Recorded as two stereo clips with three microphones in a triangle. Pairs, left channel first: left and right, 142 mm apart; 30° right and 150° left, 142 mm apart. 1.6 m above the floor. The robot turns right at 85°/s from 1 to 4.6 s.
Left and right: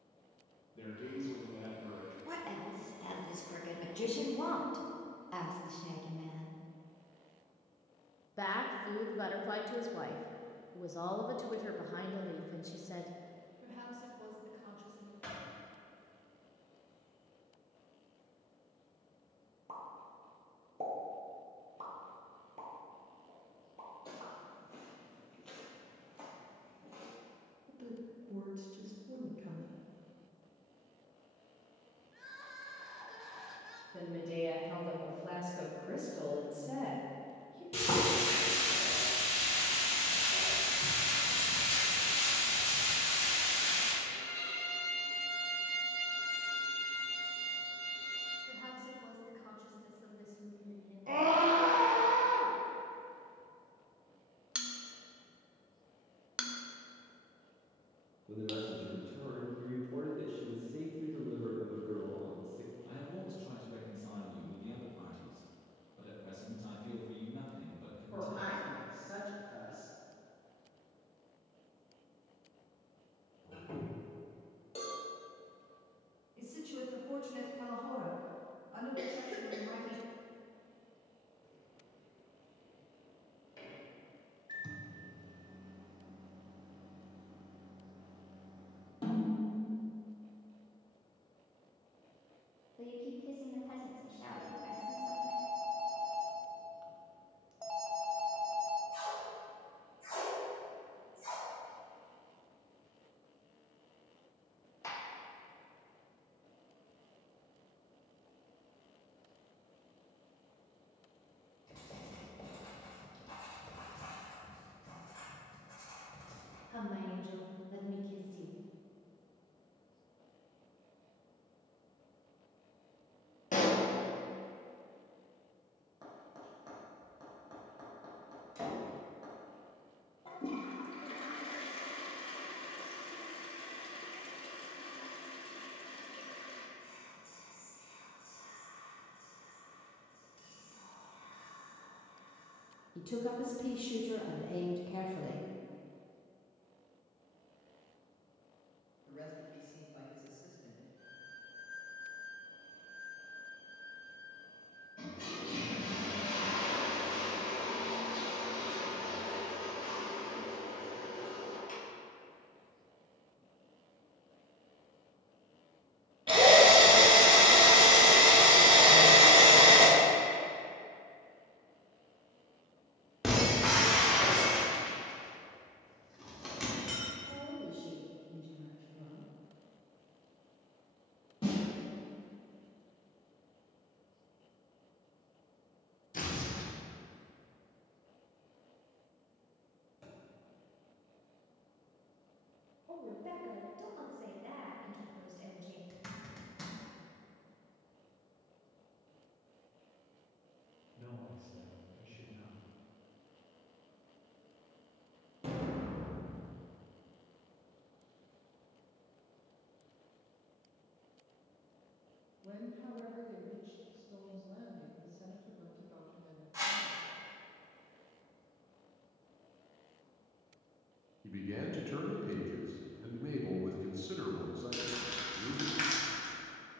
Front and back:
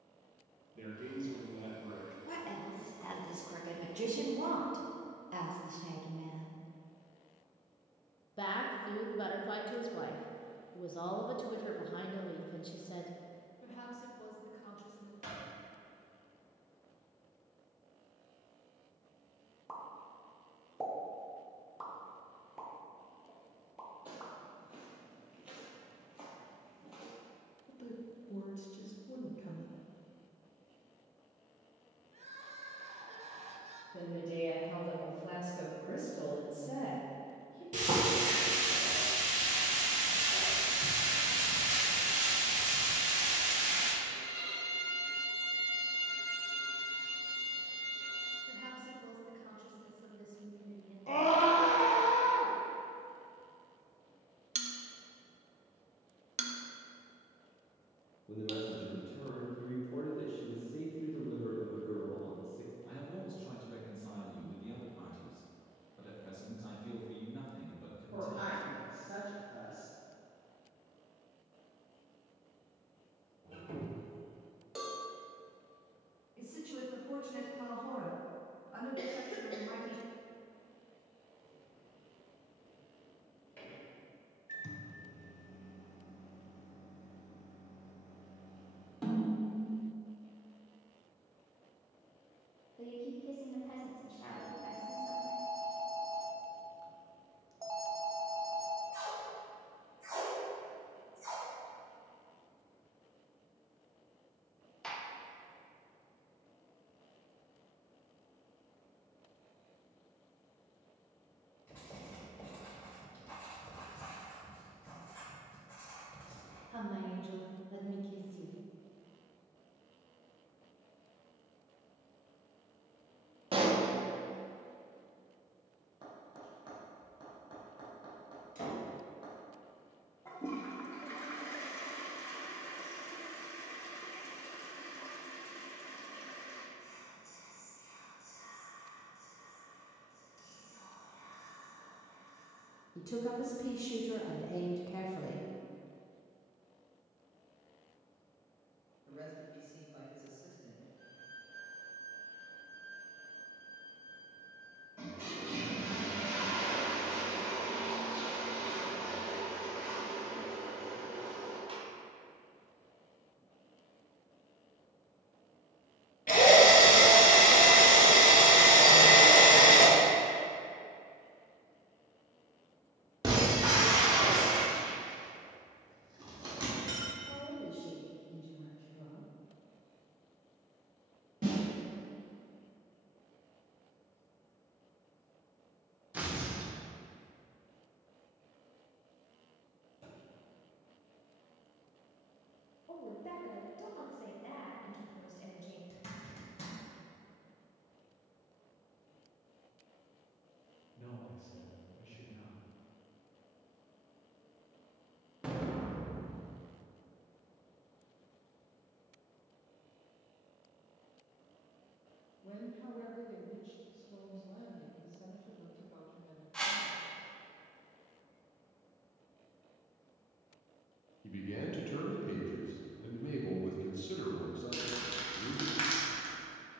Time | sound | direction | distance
0.8 | a man speaking | 140° left | 1.4 m
2.2 | a woman speaking | 25° right | 0.9 m
8.4 | a woman speaking | 20° left | 0.5 m
13.6 | a woman speaking | 60° right | 0.9 m
15.2 | a clap | 165° left | 2.0 m
19.7 | a pop | 125° right | 1.0 m
24.1 | footsteps | 85° left | 1.8 m
27.7 | a woman speaking | 65° right | 0.9 m
32.1 | crying | 175° right | 0.5 m
33.9 | a woman speaking | 20° right | 1.4 m
37.7 | frying | 130° left | 1.7 m
44.0 | a violin | 25° left | 1.0 m
48.5 | a woman speaking | 160° left | 1.0 m
51.1 | a scream | 65° right | 0.8 m
54.5 | a bell | 170° right | 0.5 m
58.3 | a man speaking | 60° right | 0.9 m
62.9 | a man speaking | 55° left | 1.9 m
68.1 | a woman speaking | 160° left | 1.4 m
73.4 | a squeak | 135° left | 2 m
74.8 | a cowbell | 65° left | 1.1 m
76.4 | a woman speaking | 130° right | 2 m
79.0 | a cough | 55° right | 0.5 m
81.4 | a sliding door | 40° left | 1.7 m
84.5 | a microwave | 35° right | 0.6 m
89.0 | a snare drum | 55° left | 1.6 m
92.8 | a woman speaking | 30° left | 0.7 m
94.3 | a phone ringing | 170° right | 0.7 m
98.9 | tape being pulled | 100° left | 1.8 m
104.8 | a gunshot | 50° left | 0.7 m
111.7 | writing | 40° left | 2.0 m
116.7 | a woman speaking | 110° left | 1.2 m
123.5 | a pop | 105° left | 0.7 m
126.0 | tapping | 150° right | 1.4 m
128.6 | a door slam | 25° right | 1.6 m
130.2 | a toilet flushing | 40° left | 0.7 m
136.8 | whispering | 40° left | 0.9 m
142.9 | a woman speaking | 35° left | 0.6 m
149.1 | a man speaking | 105° left | 1.6 m
151.0 | a violin | 60° right | 1.1 m
155.0 | a toilet flushing | 75° left | 2 m
161.7 | a gunshot | 105° left | 0.7 m
166.3 | a drill | 35° right | 0.9 m
173.2 | breaking glass | 175° right | 1.4 m
177.2 | a woman speaking | 70° right | 1.3 m
181.4 | a snare drum | 140° left | 2 m
186.1 | tearing paper | 70° left | 0.7 m
190.0 | a thud | straight behind | 2 m
192.9 | a woman speaking | 60° right | 0.9 m
195.9 | a zipper | straight ahead | 1.0 m
201.0 | a man speaking | 60° right | 1.4 m
205.4 | an explosion | 125° right | 0.8 m
212.4 | a woman speaking | 55° right | 1.9 m
216.5 | a whoosh | 105° right | 1.0 m
221.2 | a man speaking | 20° right | 0.9 m
224.7 | crumpling | 75° right | 1.1 m